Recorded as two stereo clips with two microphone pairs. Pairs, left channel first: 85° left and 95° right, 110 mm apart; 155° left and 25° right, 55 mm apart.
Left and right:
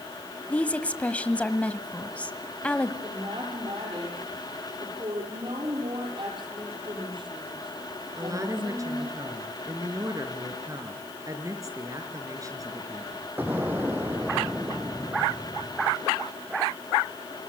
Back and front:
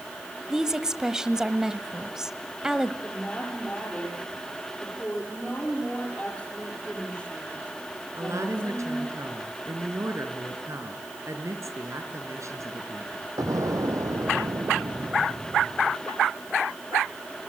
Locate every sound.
0.5 s a woman speaking: 30° left, 1.2 m
3.0 s a woman speaking: 135° right, 8 m
8.2 s a woman speaking: 40° right, 3.5 m
13.4 s an explosion: 25° right, 3 m